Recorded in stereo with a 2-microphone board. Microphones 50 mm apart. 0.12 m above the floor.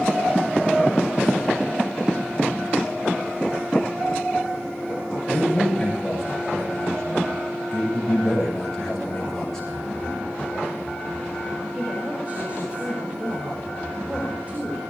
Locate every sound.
5.3 s a man speaking: 10° left (ahead or behind), 8 m
11.7 s a woman speaking: 35° right (ahead or behind), 6 m